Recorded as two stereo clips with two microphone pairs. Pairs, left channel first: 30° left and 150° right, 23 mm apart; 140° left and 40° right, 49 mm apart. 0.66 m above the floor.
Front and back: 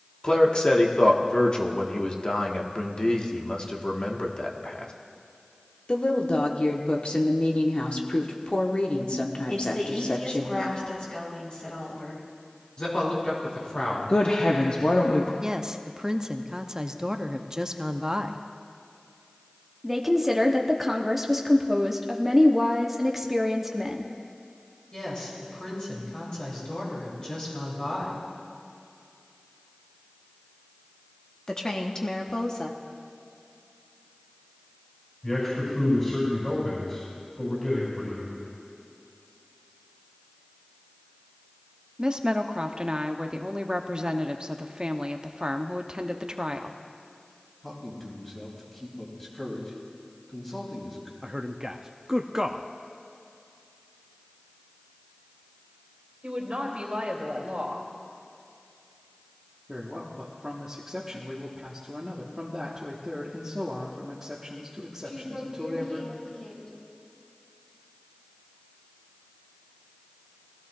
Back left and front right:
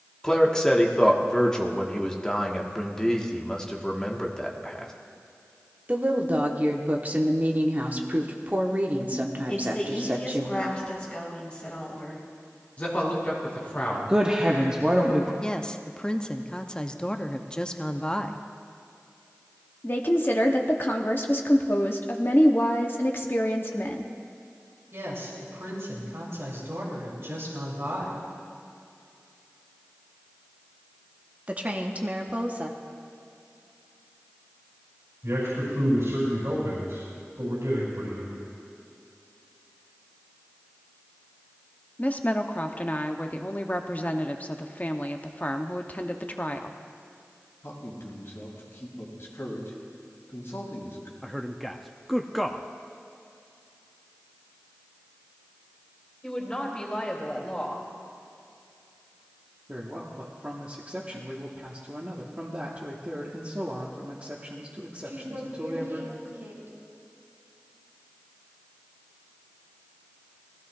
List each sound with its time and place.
0.2 s a man speaking: 70° left, 1.3 m
5.9 s a woman speaking: 15° left, 1.2 m
9.5 s a woman speaking: 75° left, 4 m
12.8 s a man speaking: 80° left, 4 m
14.1 s a woman speaking: 30° left, 0.8 m
15.4 s a woman speaking: 170° right, 0.7 m
19.8 s a woman speaking: 140° left, 0.9 m
24.9 s a woman speaking: 20° right, 3 m
31.5 s a woman speaking: 5° right, 1.0 m
35.2 s a man speaking: 35° right, 5 m
42.0 s a woman speaking: straight behind, 0.8 m
47.6 s a man speaking: 110° left, 3.5 m
51.2 s a man speaking: 140° right, 0.5 m
56.2 s a woman speaking: 145° right, 2.5 m
59.7 s a man speaking: 90° right, 1.2 m
65.0 s a woman speaking: straight ahead, 3.5 m